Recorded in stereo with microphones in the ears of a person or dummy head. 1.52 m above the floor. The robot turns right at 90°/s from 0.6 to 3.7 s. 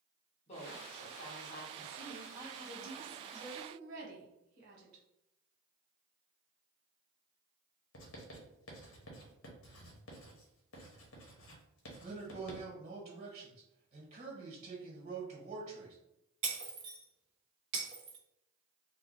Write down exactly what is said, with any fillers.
But, so far as I can see, I have a decent everything ready, he added. Men are going out in all directions, and Kirby is taking the road to Wartrace.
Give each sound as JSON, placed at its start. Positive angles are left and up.
{"t": 0.5, "sound": "a woman speaking", "azimuth_deg": 40, "distance_m": 1.1}
{"t": 3.3, "sound": "a woman speaking", "azimuth_deg": -90, "distance_m": 1.3}
{"t": 7.9, "sound": "writing", "side_deg": 65, "distance_m": 0.8}
{"t": 12.0, "sound": "a man speaking", "side_deg": -45, "distance_m": 1.4}
{"t": 16.4, "sound": "breaking glass", "side_deg": -30, "distance_m": 0.7}